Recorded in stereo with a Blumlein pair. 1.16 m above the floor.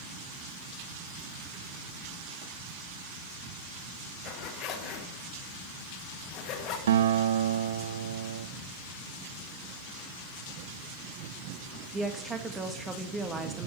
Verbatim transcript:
The X-Tracker bills Trilby realized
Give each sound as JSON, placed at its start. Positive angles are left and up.
{"t": 4.2, "sound": "a zipper", "azimuth_deg": 35, "distance_m": 1.7}
{"t": 6.9, "sound": "a guitar", "azimuth_deg": -60, "distance_m": 0.6}
{"t": 11.9, "sound": "a woman speaking", "azimuth_deg": -15, "distance_m": 1.5}